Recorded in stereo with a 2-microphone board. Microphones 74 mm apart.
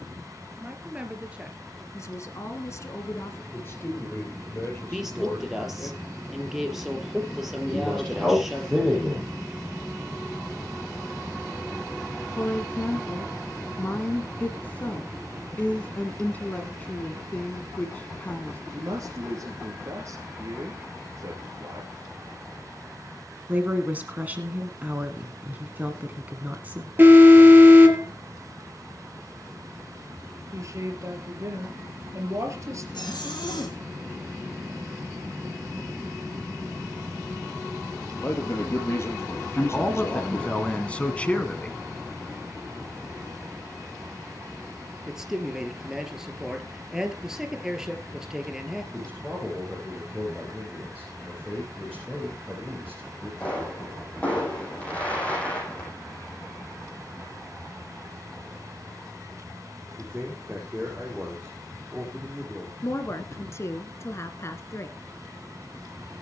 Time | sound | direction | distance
0.6 | a woman speaking | 15° right (ahead or behind) | 2.5 m
1.9 | a woman speaking | 45° left (ahead or behind) | 1.8 m
3.5 | a man speaking | 25° left (ahead or behind) | 4.5 m
4.9 | a woman speaking | 5° right (ahead or behind) | 4 m
7.7 | a man speaking | centre (ahead or behind) | 6.5 m
12.4 | a woman speaking | 25° left (ahead or behind) | 1.2 m
18.7 | a man speaking | 40° right (ahead or behind) | 3.5 m
23.5 | a woman speaking | 20° right (ahead or behind) | 1.3 m
27.0 | an alarm | 30° right (ahead or behind) | 5 m
30.5 | a woman speaking | 45° right (ahead or behind) | 3.5 m
32.9 | a zipper | 80° left | 3.5 m
38.2 | a man speaking | 35° left (ahead or behind) | 3.5 m
39.6 | a man speaking | 15° left (ahead or behind) | 1.4 m
45.1 | a man speaking | 5° right (ahead or behind) | 2.5 m
48.9 | a man speaking | 5° left (ahead or behind) | 6 m
53.4 | a pop | 20° left (ahead or behind) | 8 m
60.0 | a man speaking | 5° right (ahead or behind) | 4.5 m
62.8 | a woman speaking | 40° left (ahead or behind) | 1.7 m